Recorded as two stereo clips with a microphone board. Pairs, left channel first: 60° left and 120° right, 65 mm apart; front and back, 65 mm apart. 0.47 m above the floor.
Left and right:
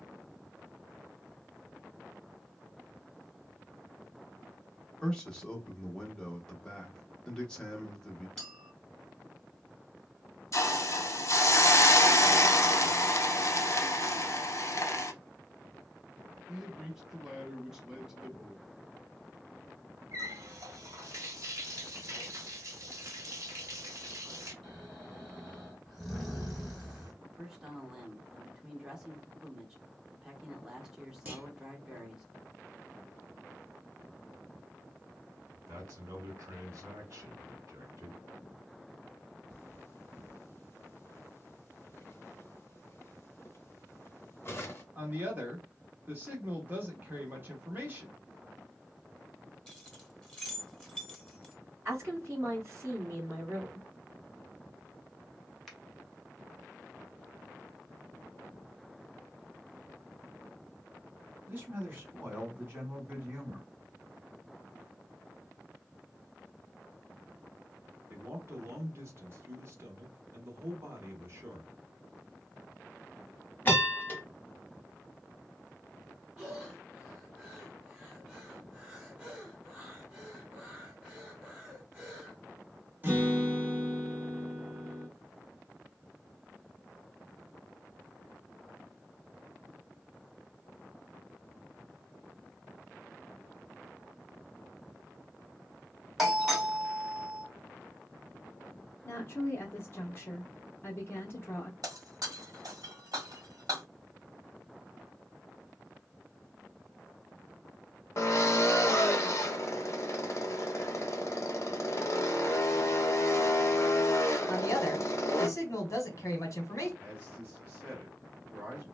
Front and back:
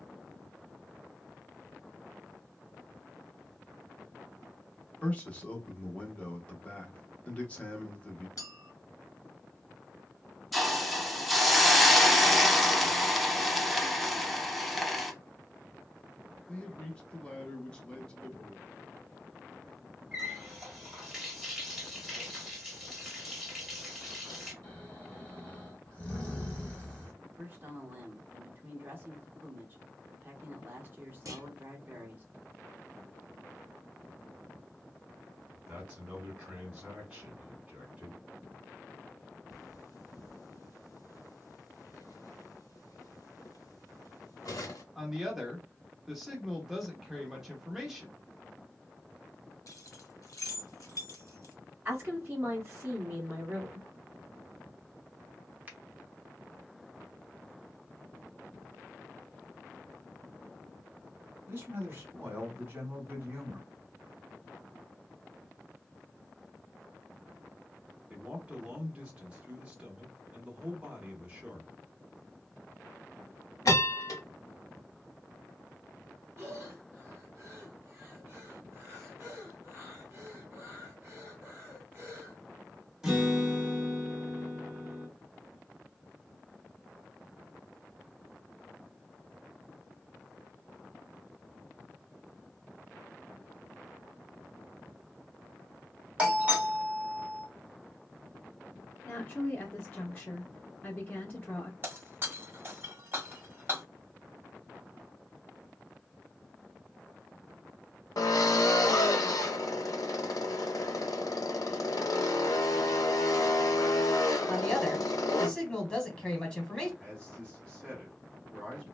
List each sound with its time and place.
5.0 s a man speaking: straight ahead, 0.8 m
8.4 s a clink: 25° right, 1.1 m
10.5 s a hiss: 90° left, 0.5 m
16.5 s a man speaking: 50° right, 0.7 m
20.1 s a running tap: 95° right, 1.1 m
24.6 s snoring: 25° right, 1.3 m
27.2 s a man speaking: 170° left, 0.8 m
31.2 s a clunk: straight behind, 1.0 m
35.5 s a man speaking: 100° right, 1.5 m
39.5 s cutlery clinking: 10° left, 0.7 m
45.0 s a woman speaking: 95° right, 1.0 m
49.7 s keys jangling: 20° right, 1.1 m
51.9 s a woman speaking: 140° right, 1.5 m
55.7 s a finger snap: 145° left, 0.8 m
61.5 s a man speaking: 150° right, 1.4 m
68.1 s a man speaking: 115° right, 1.0 m
73.7 s a bell: 10° left, 0.9 m
76.4 s breathing: straight behind, 1.6 m
83.0 s a guitar: 100° right, 1.0 m
96.2 s a doorbell: 160° left, 1.1 m
99.0 s a woman speaking: 45° left, 0.8 m
101.8 s breaking glass: 125° right, 1.0 m
108.2 s a drill: 20° left, 0.6 m
114.5 s a woman speaking: 75° left, 1.1 m
117.0 s a man speaking: 70° right, 1.5 m